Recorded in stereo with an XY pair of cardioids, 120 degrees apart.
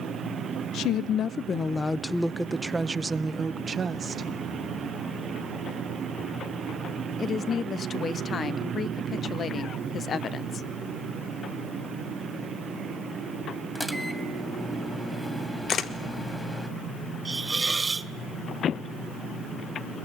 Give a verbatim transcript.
She had never been allowed to look at the treasures in the oak chest. It is needless to waste time in recapitulating his evidence.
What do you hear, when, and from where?
0.7 s a woman speaking: 65° left, 0.9 m; by 4.3 s 40° right, 1.7 m
7.2 s a woman speaking: 40° left, 0.7 m
13.8 s a microwave: 5° left, 2 m
15.7 s a camera shutter: 55° left, 1.5 m
17.2 s a hiss: 20° right, 0.8 m